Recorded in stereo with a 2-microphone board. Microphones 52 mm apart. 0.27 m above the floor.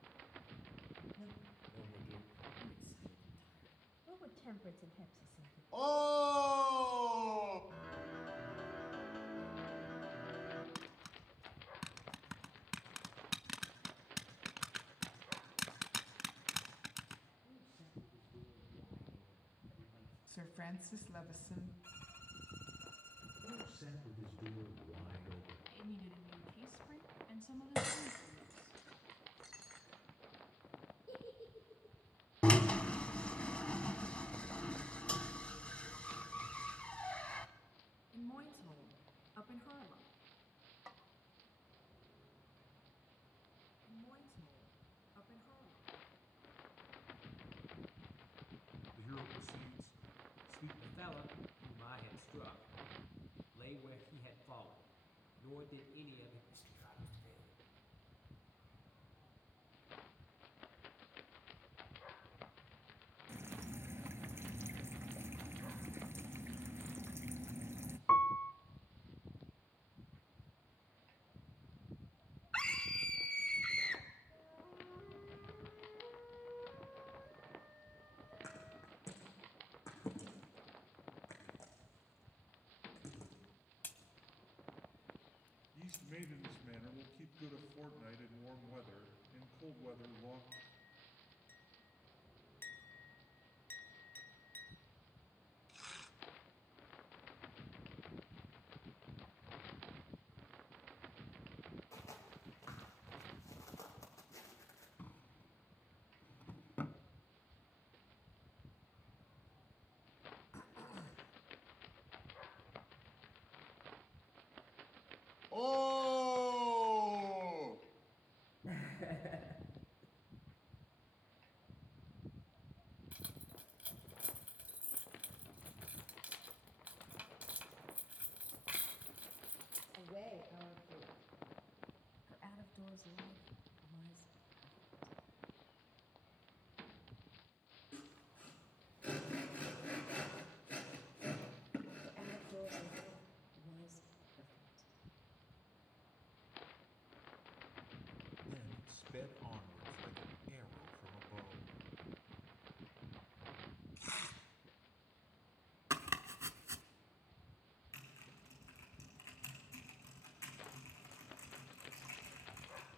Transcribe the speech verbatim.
No. No, Mickey. I'm excited and tired. What would temperance and Pepsi say? Oh! Sir Francis Levison. What sat with his door wide open? It needed a new key spring and some of the springs. In Moyne's home, up in Harlem. In Moyne's home, up in Harlem. The hero proceeds. Sweet Othello, whom I had struck, lay where he had fallen, nor did any of the Piscatos fail. East Maintenance Manor will keep good a fortnight in warm weather, in cold weather long. Oh! Away our food. Her out-of-doors life was Her out-of-doors life was perfect. Then sped onwards like an arrow from a bow.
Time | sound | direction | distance
1.2 | a man speaking | 10° left (ahead or behind) | 4.5 m
4.1 | a woman speaking | 15° left (ahead or behind) | 1.4 m
5.7 | a shout | 5° left (ahead or behind) | 2.0 m
7.7 | a piano | 10° left (ahead or behind) | 3.5 m
10.8 | tapping | 5° right (ahead or behind) | 1.1 m
17.4 | a man speaking | 35° left (ahead or behind) | 5.5 m
20.3 | a woman speaking | 25° left (ahead or behind) | 1.7 m
21.8 | a violin | 45° left (ahead or behind) | 1.5 m
23.4 | a man speaking | 15° right (ahead or behind) | 3 m
25.7 | a woman speaking | 20° left (ahead or behind) | 1.8 m
27.8 | breaking glass | 5° left (ahead or behind) | 3 m
31.1 | a giggle | 85° left | 5.5 m
32.4 | a drill | 25° left (ahead or behind) | 0.9 m
38.1 | a woman speaking | 40° left (ahead or behind) | 2 m
40.9 | a snare drum | 10° right (ahead or behind) | 1.4 m
43.9 | a woman speaking | 50° left (ahead or behind) | 2.5 m
49.0 | a man speaking | 65° left (ahead or behind) | 2 m
50.8 | a man speaking | 55° left (ahead or behind) | 3.5 m
56.5 | whispering | 45° left (ahead or behind) | 5 m
63.3 | dripping | 50° right (ahead or behind) | 0.7 m
68.1 | a piano | 40° left (ahead or behind) | 0.6 m
72.5 | a scream | 20° left (ahead or behind) | 1.1 m
74.3 | a flute | 20° left (ahead or behind) | 5.5 m
78.4 | a thud | 85° left | 5.5 m
83.8 | a crack | 40° left (ahead or behind) | 1.1 m
85.7 | a man speaking | 10° left (ahead or behind) | 4.5 m
90.5 | a clink | 45° left (ahead or behind) | 1.5 m
95.7 | tearing paper | centre (ahead or behind) | 0.7 m
101.9 | footsteps | 70° left (ahead or behind) | 5 m
105.0 | a drawer | 35° left (ahead or behind) | 0.6 m
110.5 | throat clearing | 60° left (ahead or behind) | 1.9 m
115.5 | a shout | 5° left (ahead or behind) | 1.3 m
118.7 | laughter | 60° left (ahead or behind) | 4 m
123.1 | keys jangling | 25° right (ahead or behind) | 1.2 m
129.9 | a woman speaking | 25° right (ahead or behind) | 6 m
132.3 | a woman speaking | 40° left (ahead or behind) | 2 m
137.9 | sawing | 30° left (ahead or behind) | 4.5 m
142.0 | a woman speaking | 5° left (ahead or behind) | 6.5 m
148.5 | a man speaking | 30° right (ahead or behind) | 1.4 m
154.0 | tearing paper | 50° left (ahead or behind) | 1.6 m
155.9 | chopping | 70° right (ahead or behind) | 0.7 m
157.9 | typing on a keyboard | 80° left | 3.5 m